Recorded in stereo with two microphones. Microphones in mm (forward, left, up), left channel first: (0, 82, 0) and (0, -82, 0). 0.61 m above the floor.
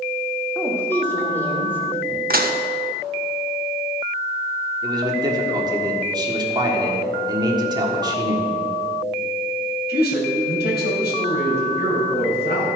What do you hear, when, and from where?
0.6 s a woman speaking: 15° left (ahead or behind), 1.7 m; by 2.2 s 10° left (ahead or behind), 3 m
2.3 s dishes clattering: 60° right (ahead or behind), 0.8 m
4.8 s a man speaking: 25° right (ahead or behind), 1.7 m
9.9 s a man speaking: 70° left (ahead or behind), 3.5 m